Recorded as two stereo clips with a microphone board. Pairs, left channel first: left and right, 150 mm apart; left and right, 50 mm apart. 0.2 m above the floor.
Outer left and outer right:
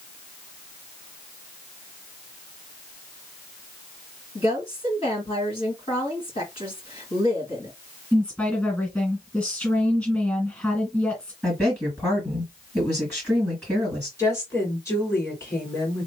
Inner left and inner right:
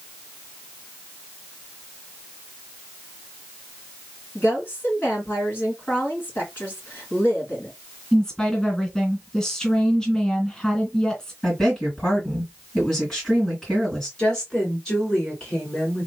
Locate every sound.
4.3 s a woman speaking: 40° left (ahead or behind), 2 m
8.1 s a woman speaking: 5° left (ahead or behind), 1.6 m
11.4 s a woman speaking: 10° left (ahead or behind), 2.5 m
14.2 s a woman speaking: 20° left (ahead or behind), 2 m